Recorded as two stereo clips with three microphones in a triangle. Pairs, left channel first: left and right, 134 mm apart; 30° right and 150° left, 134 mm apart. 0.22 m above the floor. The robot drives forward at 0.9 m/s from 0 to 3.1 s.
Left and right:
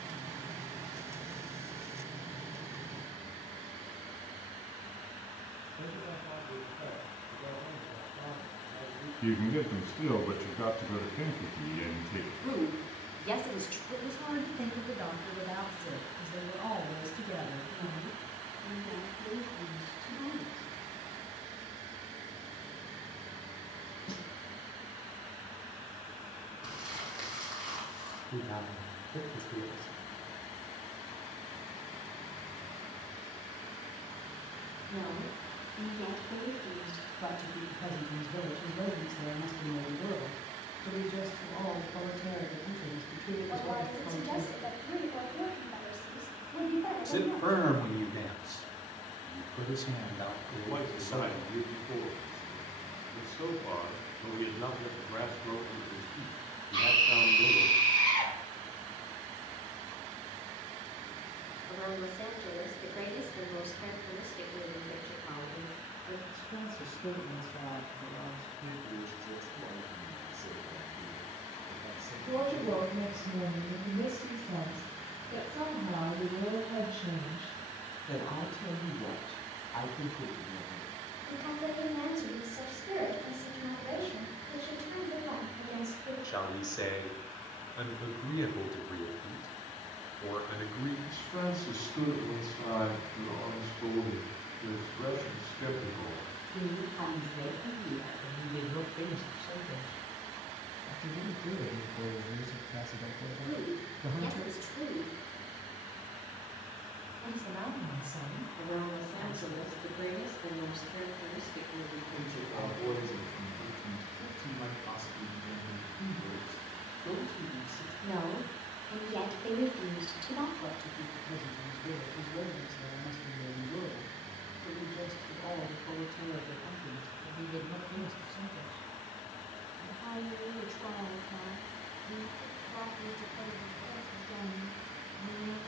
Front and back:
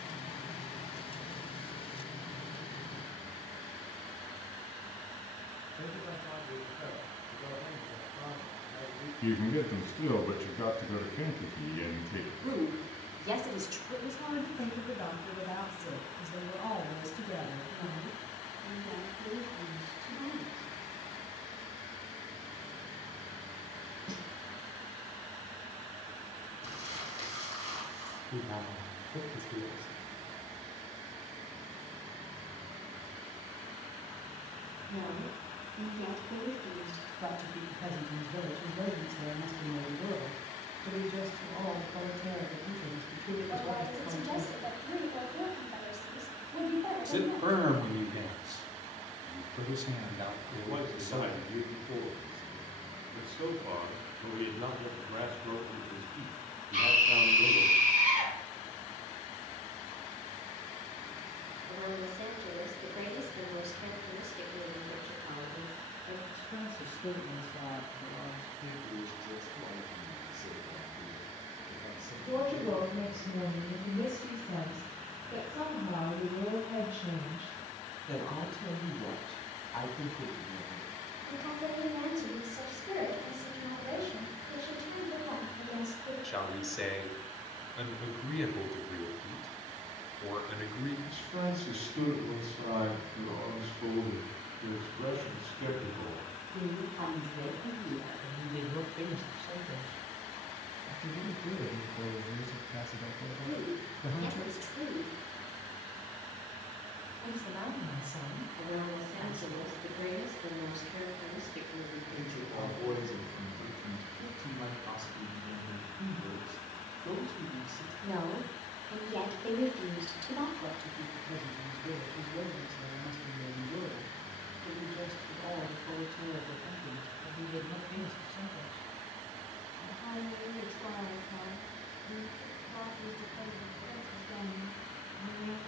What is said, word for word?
You can get them still, but you've got to go to Kankakee and take Ooh, yes, it was tr it was hard to think of the doctor without Sid, because they were always together. Right. And that brings us to Alex. He had fifty kilos. Right. And yet they refused. But to keep the peasant in his village, his rodents there must be made endurable. So we just all voluntarily entered and be treated as well. Why is it suggested that three or four confederacies would be better Sit than one? Sit firm when you dance. He put his hand out towards the sun. The year before, but so far, though he had not let the grass grow under his feet, he had found little. Among Los Angeles, the greatest and most characteristic living metropolitans are... Spencer stood inside the garage. It was just like you, said Van Buren. It had something George awoke next morning with the misty sense that somehow the world had changed. Then I'll tell you what, I think it will. And comforting men to be such spirit and such moderation, that should turn the one against the... Shall we say, an agreeable degree of heat? Or an agreed... Francis stood at one side, her arms folded, her expression skeptical. Two hundred a year. And he did not finish the sentence. After getting clear of the enclosures of Cassidon Cordova, the hunter... Yes, it's true. What is the matter, my son? Around Los Angeles, the greatest and most characteristic living metropolitans. Boys of from thirteen to fifty might possibly be rendered converts. Those who reach sixteen... No, and yet they refused to not. But to keep the peasant in his village, his residence there must be made endurable. So we just all voluntarily entered it, and he did not finish the sentence. And I knew the trial was hard, and the sick doctors declared the best was dying. I ran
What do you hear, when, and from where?
5.8 s a man speaking: 125° right, 2.5 m
9.2 s a man speaking: 30° left, 1.2 m
12.4 s a woman speaking: 155° left, 1.0 m
13.9 s a woman speaking: 25° right, 1.2 m
17.7 s a woman speaking: 145° right, 3.5 m
24.1 s a snare drum: 115° left, 0.9 m
26.6 s crumpling: 175° right, 3 m
28.3 s a man speaking: 85° left, 1.2 m
34.9 s a woman speaking: 170° left, 2.0 m
37.2 s a man speaking: 100° left, 1.6 m
43.5 s a woman speaking: 145° left, 1.6 m
47.0 s a man speaking: 125° left, 1.1 m
50.5 s a man speaking: 145° left, 1.2 m
56.7 s a scream: 140° left, 2.5 m
61.7 s a woman speaking: 160° left, 1.9 m
66.3 s a man speaking: 45° left, 3 m
68.6 s a man speaking: 155° right, 2.0 m
72.2 s a woman speaking: 140° right, 2 m
78.1 s a woman speaking: 55° left, 1.9 m
81.3 s a woman speaking: 155° right, 3 m
86.2 s a man speaking: 60° left, 1.2 m
91.0 s a man speaking: 145° left, 2 m
96.5 s a woman speaking: 165° left, 1.7 m
98.2 s a woman speaking: 80° left, 1.3 m
100.9 s a man speaking: 70° right, 1.0 m
103.5 s a woman speaking: 155° left, 2.0 m
107.2 s a woman speaking: 150° right, 1.2 m
108.6 s a woman speaking: 140° left, 2.5 m
112.0 s a man speaking: 105° left, 2 m
118.0 s a woman speaking: 150° right, 1.2 m
120.6 s a man speaking: 125° left, 1.5 m
127.2 s a woman speaking: 110° right, 1.5 m
129.8 s a woman speaking: 35° left, 1.6 m